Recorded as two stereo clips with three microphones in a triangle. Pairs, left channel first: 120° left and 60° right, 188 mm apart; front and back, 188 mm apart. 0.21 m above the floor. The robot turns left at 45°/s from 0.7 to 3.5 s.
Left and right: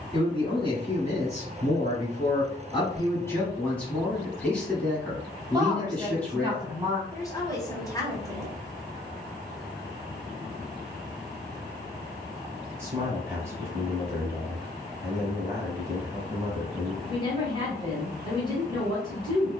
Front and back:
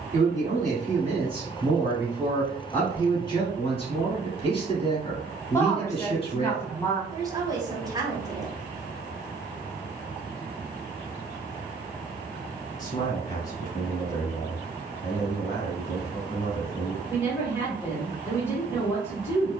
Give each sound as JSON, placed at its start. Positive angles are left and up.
{"t": 0.1, "sound": "a man speaking", "azimuth_deg": 170, "distance_m": 1.8}
{"t": 5.5, "sound": "a woman speaking", "azimuth_deg": -45, "distance_m": 1.3}
{"t": 7.1, "sound": "a woman speaking", "azimuth_deg": 155, "distance_m": 1.1}
{"t": 12.8, "sound": "a man speaking", "azimuth_deg": -10, "distance_m": 1.3}
{"t": 17.1, "sound": "a woman speaking", "azimuth_deg": 65, "distance_m": 1.7}